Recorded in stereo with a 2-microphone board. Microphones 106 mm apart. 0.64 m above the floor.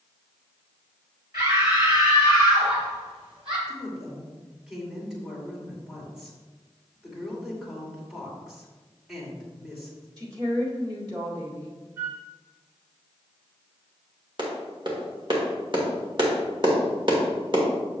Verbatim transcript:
Two of them came into our room at once, the girl they called Fox and Miss. She carried her new doll baby.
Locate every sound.
1.3 s a scream: 40° right (ahead or behind), 3 m; by 3.6 s 50° right (ahead or behind), 4.5 m
3.7 s a woman speaking: 5° right (ahead or behind), 2.5 m
10.2 s a woman speaking: 45° right (ahead or behind), 1.9 m
12.0 s a flute: 25° right (ahead or behind), 3 m
14.4 s a clap: 50° right (ahead or behind), 1.7 m